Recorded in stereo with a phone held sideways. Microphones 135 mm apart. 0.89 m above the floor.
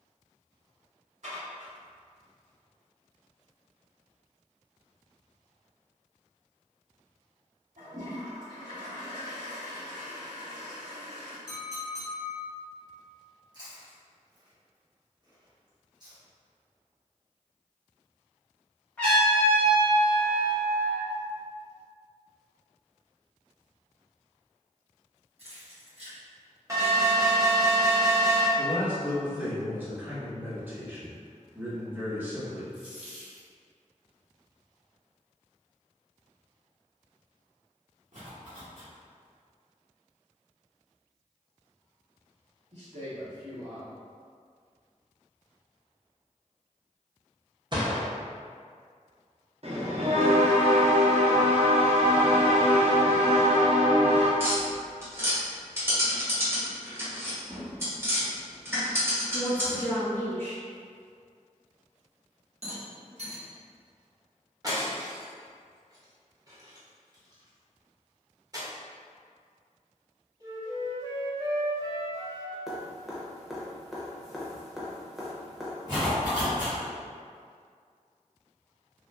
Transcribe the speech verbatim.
The last little thing was a kind of meditation, written very simply. He stayed a few hours. What's the John Beach?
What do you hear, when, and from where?
1.2 s dishes clattering: 75° right (ahead or behind), 1.4 m
7.8 s a toilet flushing: 70° right (ahead or behind), 1.3 m
11.5 s a clink: 5° right (ahead or behind), 1.1 m
13.5 s chewing: 35° right (ahead or behind), 1.1 m
19.0 s a trumpet: 10° left (ahead or behind), 1.1 m
25.4 s keys jangling: 50° right (ahead or behind), 1.1 m
26.7 s an alarm: 25° right (ahead or behind), 0.9 m
28.6 s a man speaking: 15° right (ahead or behind), 1.0 m
32.7 s a dropped coin: 5° right (ahead or behind), 0.8 m
38.1 s a zipper: 75° right (ahead or behind), 1.1 m
42.7 s a man speaking: 65° right (ahead or behind), 1.7 m
47.7 s a gunshot: 35° right (ahead or behind), 0.7 m
49.6 s a bell: 50° right (ahead or behind), 0.5 m
54.4 s tapping: 20° right (ahead or behind), 1.3 m
59.3 s a woman speaking: 15° left (ahead or behind), 1.1 m
62.6 s a rattle: 55° right (ahead or behind), 1.0 m
64.6 s breaking glass: 30° right (ahead or behind), 0.7 m
70.4 s a flute: 30° right (ahead or behind), 0.8 m
72.7 s dripping: centre (ahead or behind), 0.6 m
75.9 s a zipper: 35° right (ahead or behind), 1.5 m